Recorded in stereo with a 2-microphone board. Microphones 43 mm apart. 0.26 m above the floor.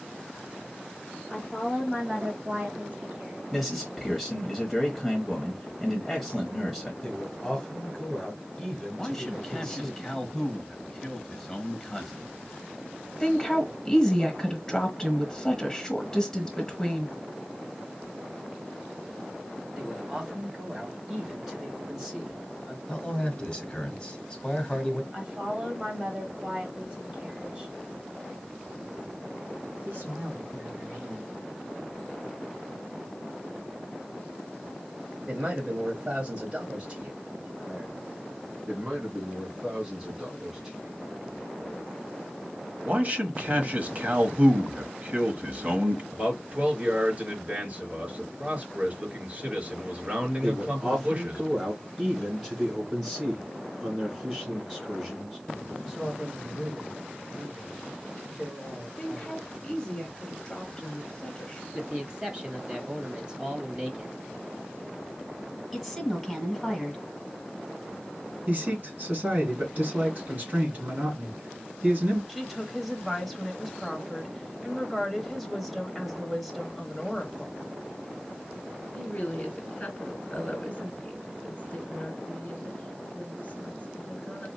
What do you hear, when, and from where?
1.3 s a woman speaking: 10° left (ahead or behind), 1.0 m; by 3.4 s 50° right (ahead or behind), 2.0 m
3.5 s a man speaking: centre (ahead or behind), 0.9 m
7.0 s a man speaking: 15° left (ahead or behind), 1.4 m
9.0 s a man speaking: 5° left (ahead or behind), 1.1 m
13.2 s a woman speaking: 15° left (ahead or behind), 1.2 m
19.8 s a man speaking: 10° right (ahead or behind), 2 m
22.9 s a man speaking: 25° left (ahead or behind), 1.3 m
25.1 s a woman speaking: 25° right (ahead or behind), 1.4 m
29.9 s a man speaking: 45° right (ahead or behind), 2 m
35.3 s a man speaking: 25° right (ahead or behind), 1.2 m
38.7 s a man speaking: 10° right (ahead or behind), 2.5 m
42.9 s a man speaking: 40° right (ahead or behind), 1.1 m
46.1 s a man speaking: 35° right (ahead or behind), 3 m
50.4 s a man speaking: 15° right (ahead or behind), 1.9 m
55.8 s a man speaking: 20° right (ahead or behind), 2 m
59.0 s a woman speaking: 20° left (ahead or behind), 1.2 m
61.7 s a man speaking: 20° right (ahead or behind), 1.3 m
65.7 s a woman speaking: 5° left (ahead or behind), 1.7 m
68.5 s a man speaking: 40° right (ahead or behind), 2.5 m
72.3 s a woman speaking: centre (ahead or behind), 0.9 m
78.9 s a woman speaking: 30° left (ahead or behind), 1.5 m